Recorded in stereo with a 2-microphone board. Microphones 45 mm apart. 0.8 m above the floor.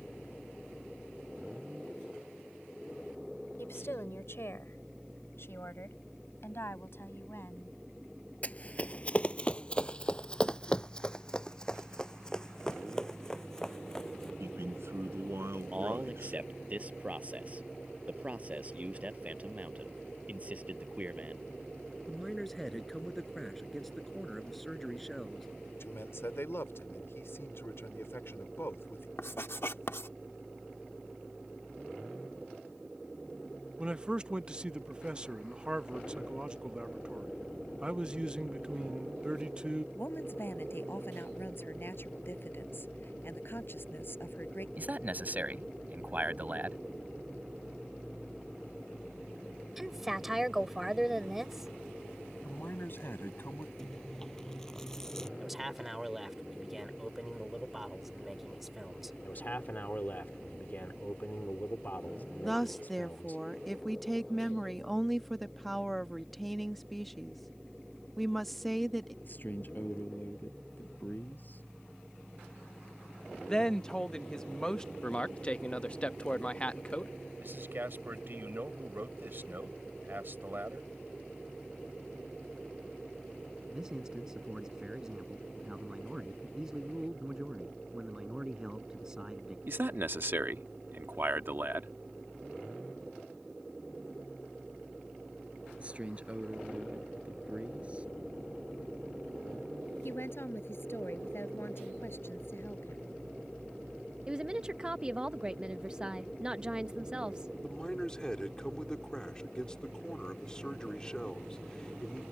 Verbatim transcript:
Keep still in your chair, she ordered, and I will tell you when. Peeping through the wild All rubbish. Except this process. The process used at Phantom Mountain, insisted the queer man. The miner's head had come with a crash against the corner of the surgery shelves. Two men said they loved him, and he seemed to return the affection of both with... When I first went to see the professor in the Harvard Psychological Laboratory, I was using between thirty-two... Woman's vanity often outruns her natural diffidence, and the consciousness of her great... Is that necessary? Inquired the lad. Can satire go farther than this? The miner's head had come with... There was half an hour left when he began opening the little bottles and making his films. There was half an hour left when he began opening the little bottles and Thus, making his therefore, films. If we take memory only for the power of retaining species, we must say that... Strange odor loaded the breeze. Then told in his most remarked, taking another step toward my hat and coat. Missus Gaspard, do you know who wrote this note? Asked the latter. This instance affords a fair example of how the minority could easily rule the majority when the minority held to the side of dictatorship. Is that necessary? Inquired the lad. Strange odor of breeze. He went on with his story without wanting questions to help him. It was a miniature copy of all the great men of Versailles, not giants themselves. The miner's head had come with a crash against the corner of the surgery shelves, and he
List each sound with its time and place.
3.6 s a woman speaking: 80° left; by 7.8 s 65° left (ahead or behind)
8.4 s running footsteps: 35° left (ahead or behind); by 14.3 s 15° left (ahead or behind)
14.4 s a man speaking: 80° right
15.7 s a man speaking: 35° right (ahead or behind)
22.1 s a man speaking: 5° left (ahead or behind)
25.8 s a man speaking: 70° left (ahead or behind)
29.2 s writing: 75° left (ahead or behind)
33.8 s a man speaking: 20° right (ahead or behind)
40.0 s a woman speaking: 60° left (ahead or behind)
44.8 s a man speaking: 40° right (ahead or behind)
49.8 s a woman speaking: 10° right (ahead or behind)
52.4 s a man speaking: 55° left (ahead or behind)
53.8 s chewing: 15° left (ahead or behind)
55.4 s a man speaking: 5° right (ahead or behind)
59.2 s a man speaking: 45° left (ahead or behind)
62.4 s a woman speaking: centre (ahead or behind)
69.2 s a man speaking: 45° left (ahead or behind)
73.5 s a woman speaking: 20° left (ahead or behind)
75.0 s a man speaking: 30° left (ahead or behind)
77.4 s a man speaking: 55° right (ahead or behind)
83.7 s a man speaking: 15° right (ahead or behind)
89.7 s a man speaking: 55° right (ahead or behind)
95.8 s a man speaking: 30° right (ahead or behind)
100.0 s a woman speaking: 65° left (ahead or behind)
104.3 s a woman speaking: 20° right (ahead or behind)
107.6 s a man speaking: 15° left (ahead or behind)